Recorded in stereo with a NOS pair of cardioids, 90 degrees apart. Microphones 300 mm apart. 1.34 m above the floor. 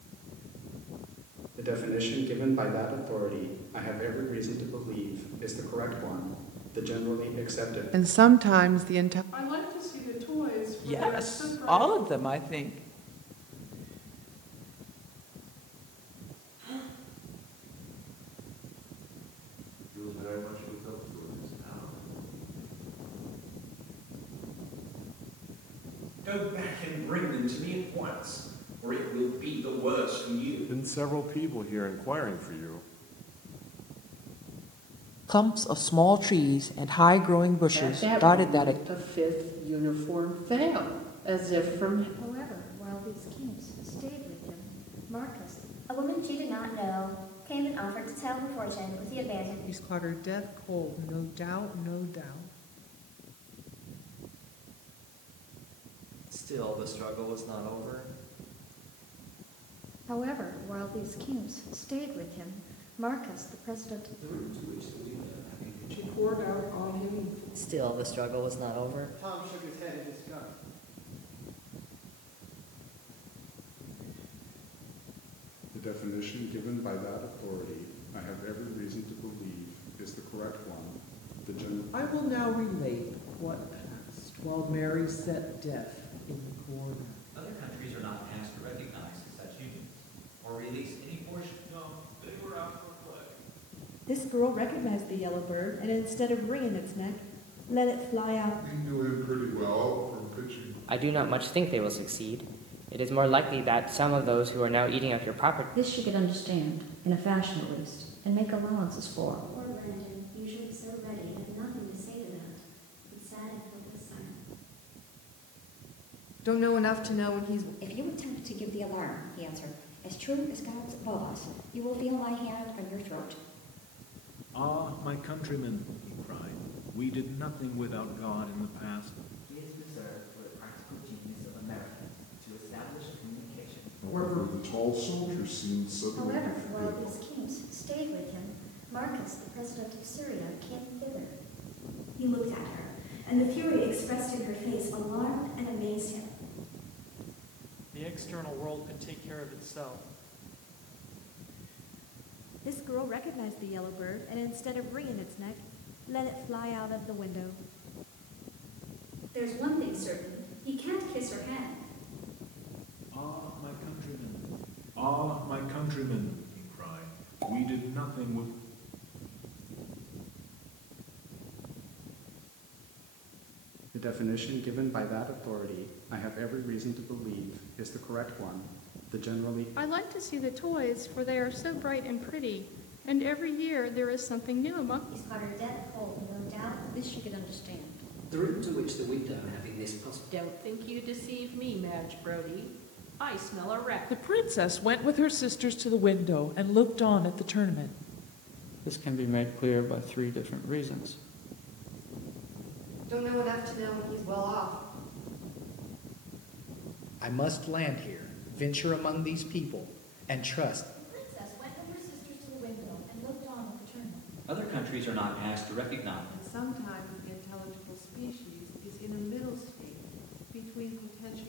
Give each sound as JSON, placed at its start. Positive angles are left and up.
{"t": 1.6, "sound": "a man speaking", "azimuth_deg": -25, "distance_m": 3.5}
{"t": 7.9, "sound": "a woman speaking", "azimuth_deg": -40, "distance_m": 0.5}
{"t": 9.3, "sound": "a woman speaking", "azimuth_deg": 60, "distance_m": 4.0}
{"t": 10.8, "sound": "a woman speaking", "azimuth_deg": 0, "distance_m": 0.9}
{"t": 16.6, "sound": "a gasp", "azimuth_deg": -65, "distance_m": 6.0}
{"t": 19.9, "sound": "a man speaking", "azimuth_deg": -65, "distance_m": 7.0}
{"t": 26.2, "sound": "a man speaking", "azimuth_deg": -45, "distance_m": 5.5}
{"t": 30.7, "sound": "a man speaking", "azimuth_deg": 10, "distance_m": 1.0}
{"t": 35.3, "sound": "a woman speaking", "azimuth_deg": 15, "distance_m": 0.5}
{"t": 37.8, "sound": "a woman speaking", "azimuth_deg": -15, "distance_m": 2.5}
{"t": 42.2, "sound": "a woman speaking", "azimuth_deg": 0, "distance_m": 2.0}
{"t": 45.9, "sound": "a woman speaking", "azimuth_deg": 5, "distance_m": 3.5}
{"t": 49.7, "sound": "a woman speaking", "azimuth_deg": 40, "distance_m": 0.9}
{"t": 56.3, "sound": "a man speaking", "azimuth_deg": -65, "distance_m": 1.8}
{"t": 60.1, "sound": "a woman speaking", "azimuth_deg": -5, "distance_m": 2.0}
{"t": 64.2, "sound": "a man speaking", "azimuth_deg": -45, "distance_m": 4.5}
{"t": 65.9, "sound": "a woman speaking", "azimuth_deg": 55, "distance_m": 3.0}
{"t": 67.5, "sound": "a man speaking", "azimuth_deg": -30, "distance_m": 1.2}
{"t": 69.2, "sound": "a man speaking", "azimuth_deg": -30, "distance_m": 3.0}
{"t": 75.7, "sound": "a man speaking", "azimuth_deg": 30, "distance_m": 1.3}
{"t": 81.9, "sound": "a woman speaking", "azimuth_deg": 35, "distance_m": 1.2}
{"t": 87.3, "sound": "a man speaking", "azimuth_deg": -65, "distance_m": 5.5}
{"t": 91.6, "sound": "a man speaking", "azimuth_deg": -70, "distance_m": 5.0}
{"t": 94.1, "sound": "a woman speaking", "azimuth_deg": 25, "distance_m": 2.0}
{"t": 98.6, "sound": "a man speaking", "azimuth_deg": -50, "distance_m": 5.0}
{"t": 100.9, "sound": "a man speaking", "azimuth_deg": -20, "distance_m": 1.0}
{"t": 105.8, "sound": "a woman speaking", "azimuth_deg": -55, "distance_m": 1.1}
{"t": 109.5, "sound": "a woman speaking", "azimuth_deg": -55, "distance_m": 4.5}
{"t": 116.5, "sound": "a woman speaking", "azimuth_deg": 50, "distance_m": 1.3}
{"t": 117.8, "sound": "a woman speaking", "azimuth_deg": 25, "distance_m": 2.5}
{"t": 124.5, "sound": "a man speaking", "azimuth_deg": 40, "distance_m": 1.1}
{"t": 129.5, "sound": "a man speaking", "azimuth_deg": 70, "distance_m": 3.0}
{"t": 134.0, "sound": "a man speaking", "azimuth_deg": 40, "distance_m": 1.8}
{"t": 136.2, "sound": "a woman speaking", "azimuth_deg": -45, "distance_m": 5.0}
{"t": 142.2, "sound": "a woman speaking", "azimuth_deg": 55, "distance_m": 4.0}
{"t": 147.9, "sound": "a man speaking", "azimuth_deg": 5, "distance_m": 1.8}
{"t": 152.7, "sound": "a woman speaking", "azimuth_deg": 55, "distance_m": 0.8}
{"t": 159.3, "sound": "a woman speaking", "azimuth_deg": -40, "distance_m": 5.0}
{"t": 163.1, "sound": "a man speaking", "azimuth_deg": 35, "distance_m": 2.5}
{"t": 165.0, "sound": "a man speaking", "azimuth_deg": -40, "distance_m": 2.5}
{"t": 167.4, "sound": "a pop", "azimuth_deg": -35, "distance_m": 1.6}
{"t": 173.9, "sound": "a man speaking", "azimuth_deg": -55, "distance_m": 1.0}
{"t": 179.8, "sound": "a woman speaking", "azimuth_deg": 40, "distance_m": 0.7}
{"t": 185.1, "sound": "a woman speaking", "azimuth_deg": -65, "distance_m": 5.5}
{"t": 186.9, "sound": "a woman speaking", "azimuth_deg": 30, "distance_m": 1.9}
{"t": 188.3, "sound": "a man speaking", "azimuth_deg": -45, "distance_m": 4.0}
{"t": 190.3, "sound": "a woman speaking", "azimuth_deg": -65, "distance_m": 1.4}
{"t": 194.1, "sound": "a woman speaking", "azimuth_deg": 40, "distance_m": 0.6}
{"t": 198.8, "sound": "a man speaking", "azimuth_deg": 25, "distance_m": 0.8}
{"t": 203.1, "sound": "a woman speaking", "azimuth_deg": -60, "distance_m": 5.5}
{"t": 207.2, "sound": "a man speaking", "azimuth_deg": 25, "distance_m": 1.0}
{"t": 210.9, "sound": "a woman speaking", "azimuth_deg": -60, "distance_m": 6.5}
{"t": 214.5, "sound": "a man speaking", "azimuth_deg": -20, "distance_m": 3.5}
{"t": 216.3, "sound": "a woman speaking", "azimuth_deg": 55, "distance_m": 2.5}